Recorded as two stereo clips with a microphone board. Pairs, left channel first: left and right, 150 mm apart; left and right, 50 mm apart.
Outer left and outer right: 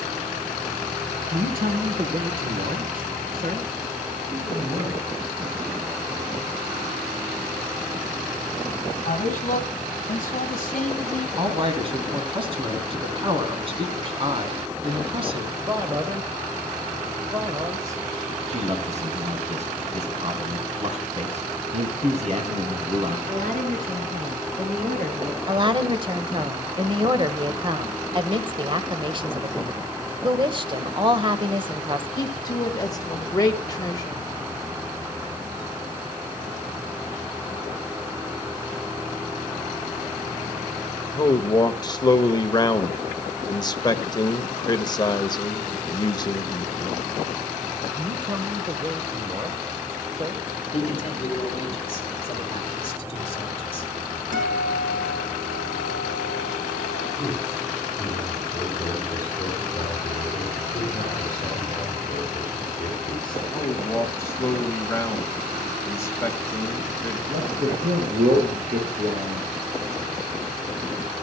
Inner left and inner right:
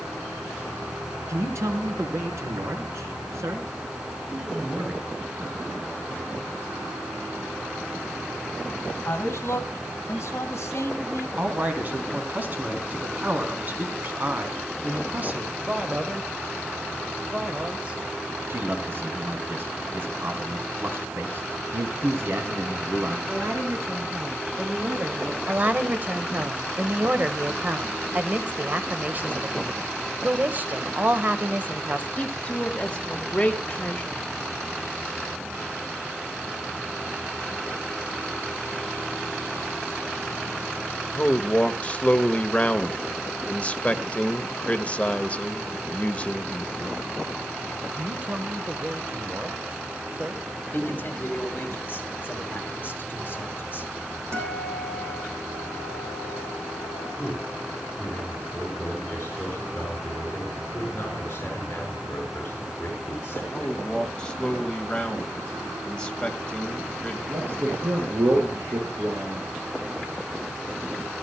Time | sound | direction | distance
1.3 | a man speaking | 75° right (ahead or behind) | 3.5 m
4.3 | a man speaking | 15° right (ahead or behind) | 6 m
8.9 | a man speaking | 55° left (ahead or behind) | 2 m
11.4 | a man speaking | 35° right (ahead or behind) | 3 m
15.6 | a man speaking | 25° right (ahead or behind) | 1.6 m
18.5 | a man speaking | 50° right (ahead or behind) | 2 m
23.3 | a woman speaking | 65° right (ahead or behind) | 6.5 m
25.5 | a woman speaking | 35° right (ahead or behind) | 1.2 m
32.2 | a woman speaking | 25° left (ahead or behind) | 1.6 m
41.1 | a man speaking | 30° left (ahead or behind) | 0.9 m
47.9 | a man speaking | 30° right (ahead or behind) | 0.9 m
50.7 | a man speaking | 40° left (ahead or behind) | 2.5 m
54.3 | a guitar | 65° right (ahead or behind) | 6.5 m
57.2 | a man speaking | 35° left (ahead or behind) | 5.5 m
63.5 | a man speaking | 20° left (ahead or behind) | 1.8 m
67.3 | a man speaking | 50° right (ahead or behind) | 6.5 m